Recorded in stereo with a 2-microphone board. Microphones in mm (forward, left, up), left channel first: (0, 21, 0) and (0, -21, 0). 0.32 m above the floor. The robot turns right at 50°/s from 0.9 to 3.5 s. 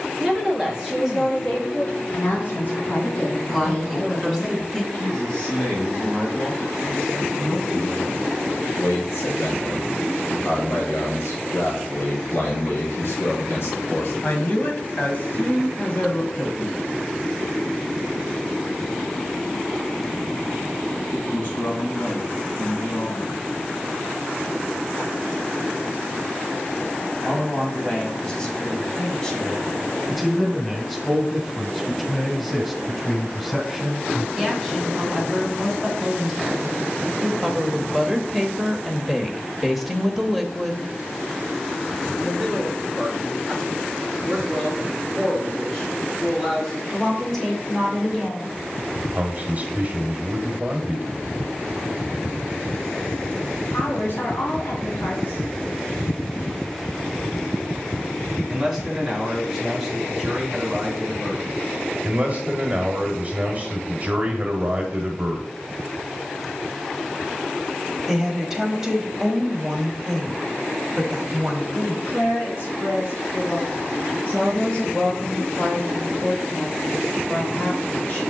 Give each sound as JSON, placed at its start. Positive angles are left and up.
{"t": 0.2, "sound": "a woman speaking", "azimuth_deg": -10, "distance_m": 4.0}
{"t": 2.1, "sound": "a woman speaking", "azimuth_deg": 95, "distance_m": 2.5}
{"t": 3.5, "sound": "a woman speaking", "side_deg": 15, "distance_m": 1.8}
{"t": 4.9, "sound": "a man speaking", "side_deg": 15, "distance_m": 3.5}
{"t": 8.8, "sound": "a man speaking", "side_deg": 65, "distance_m": 3.5}
{"t": 14.2, "sound": "a man speaking", "side_deg": 40, "distance_m": 1.6}
{"t": 21.1, "sound": "a man speaking", "side_deg": 65, "distance_m": 3.0}
{"t": 27.2, "sound": "a man speaking", "side_deg": 15, "distance_m": 1.9}
{"t": 30.1, "sound": "a man speaking", "side_deg": 10, "distance_m": 2.5}
{"t": 34.4, "sound": "a woman speaking", "side_deg": -5, "distance_m": 2.5}
{"t": 37.4, "sound": "a woman speaking", "side_deg": 0, "distance_m": 0.8}
{"t": 42.2, "sound": "a man speaking", "side_deg": 10, "distance_m": 3.0}
{"t": 46.9, "sound": "a woman speaking", "side_deg": 0, "distance_m": 2.5}
{"t": 49.1, "sound": "a man speaking", "side_deg": -35, "distance_m": 1.1}
{"t": 53.7, "sound": "a woman speaking", "side_deg": 65, "distance_m": 3.0}
{"t": 58.5, "sound": "a man speaking", "side_deg": -5, "distance_m": 3.0}
{"t": 62.0, "sound": "a man speaking", "side_deg": -35, "distance_m": 1.2}
{"t": 68.1, "sound": "a woman speaking", "side_deg": -10, "distance_m": 1.3}
{"t": 72.0, "sound": "a woman speaking", "side_deg": 65, "distance_m": 3.0}
{"t": 74.3, "sound": "a woman speaking", "side_deg": 40, "distance_m": 4.0}